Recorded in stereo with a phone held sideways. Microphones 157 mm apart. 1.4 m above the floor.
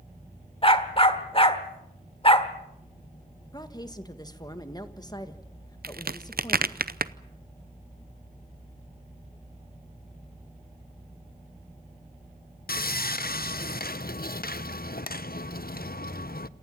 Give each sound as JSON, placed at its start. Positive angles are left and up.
{"t": 0.6, "sound": "a dog barking", "side_deg": 35, "distance_m": 1.3}
{"t": 3.5, "sound": "a woman speaking", "side_deg": 25, "distance_m": 1.6}
{"t": 5.8, "sound": "a crack", "side_deg": -75, "distance_m": 0.6}
{"t": 12.7, "sound": "sawing", "side_deg": 75, "distance_m": 0.6}